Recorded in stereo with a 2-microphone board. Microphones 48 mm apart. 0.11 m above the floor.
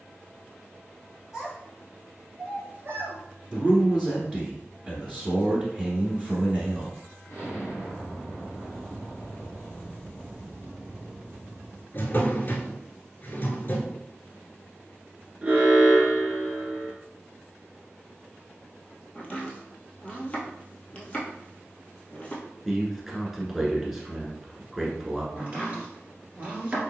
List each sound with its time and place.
1.3 s a child speaking: 5° right (ahead or behind), 2 m; by 3.2 s 45° right (ahead or behind), 1.3 m
3.5 s a man speaking: 15° right (ahead or behind), 1.3 m
7.3 s an explosion: 35° left (ahead or behind), 2 m
11.9 s a drawer: 40° left (ahead or behind), 0.8 m
15.4 s an alarm: 25° right (ahead or behind), 1.2 m
19.1 s chopping: 25° left (ahead or behind), 1.3 m
22.6 s a man speaking: 5° right (ahead or behind), 1.1 m
25.4 s chopping: 25° right (ahead or behind), 2 m